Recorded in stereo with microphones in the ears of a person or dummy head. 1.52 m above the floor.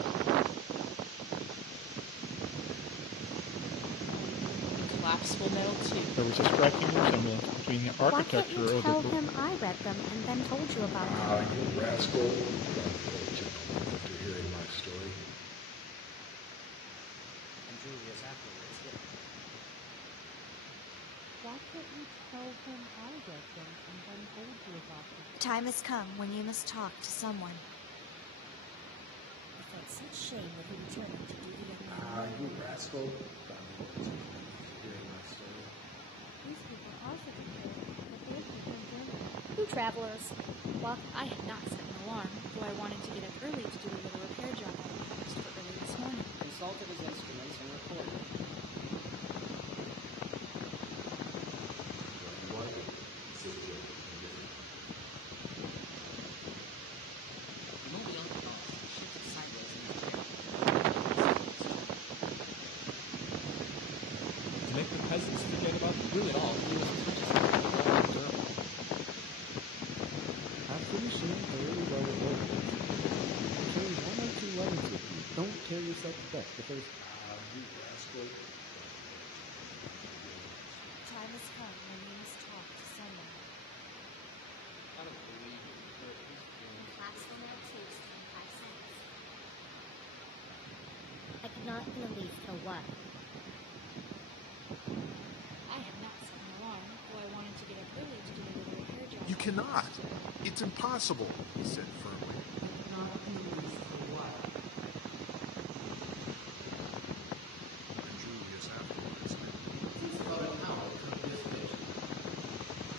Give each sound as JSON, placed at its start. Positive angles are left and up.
{"t": 4.8, "sound": "a woman speaking", "side_deg": 25, "distance_m": 0.9}
{"t": 6.2, "sound": "a man speaking", "side_deg": 30, "distance_m": 0.6}
{"t": 8.1, "sound": "a woman speaking", "side_deg": 20, "distance_m": 0.9}
{"t": 11.0, "sound": "a man speaking", "side_deg": 5, "distance_m": 5.5}
{"t": 17.7, "sound": "a man speaking", "side_deg": 10, "distance_m": 2.5}
{"t": 21.4, "sound": "a woman speaking", "side_deg": -15, "distance_m": 0.7}
{"t": 25.4, "sound": "a woman speaking", "side_deg": 75, "distance_m": 0.9}
{"t": 29.6, "sound": "a woman speaking", "side_deg": -40, "distance_m": 1.2}
{"t": 31.9, "sound": "a man speaking", "side_deg": -15, "distance_m": 4.0}
{"t": 36.4, "sound": "a woman speaking", "side_deg": 50, "distance_m": 0.8}
{"t": 39.6, "sound": "a woman speaking", "side_deg": -15, "distance_m": 0.7}
{"t": 41.1, "sound": "a woman speaking", "side_deg": 0, "distance_m": 0.7}
{"t": 46.3, "sound": "a man speaking", "side_deg": -20, "distance_m": 3.0}
{"t": 52.1, "sound": "a man speaking", "side_deg": -15, "distance_m": 5.5}
{"t": 57.8, "sound": "a man speaking", "side_deg": 60, "distance_m": 2.5}
{"t": 64.7, "sound": "a man speaking", "side_deg": 40, "distance_m": 0.7}
{"t": 66.1, "sound": "a man speaking", "side_deg": 30, "distance_m": 1.1}
{"t": 70.7, "sound": "a man speaking", "side_deg": -20, "distance_m": 1.1}
{"t": 77.0, "sound": "a man speaking", "side_deg": 35, "distance_m": 3.0}
{"t": 81.0, "sound": "a woman speaking", "side_deg": 35, "distance_m": 1.4}
{"t": 85.0, "sound": "a man speaking", "side_deg": 40, "distance_m": 3.5}
{"t": 86.8, "sound": "a woman speaking", "side_deg": 55, "distance_m": 3.0}
{"t": 91.4, "sound": "a woman speaking", "side_deg": 5, "distance_m": 1.4}
{"t": 95.7, "sound": "a woman speaking", "side_deg": -35, "distance_m": 1.6}
{"t": 99.3, "sound": "a man speaking", "side_deg": 65, "distance_m": 0.8}
{"t": 102.6, "sound": "a woman speaking", "side_deg": -85, "distance_m": 4.0}
{"t": 108.0, "sound": "a man speaking", "side_deg": -65, "distance_m": 1.5}
{"t": 109.9, "sound": "a man speaking", "side_deg": -75, "distance_m": 8.5}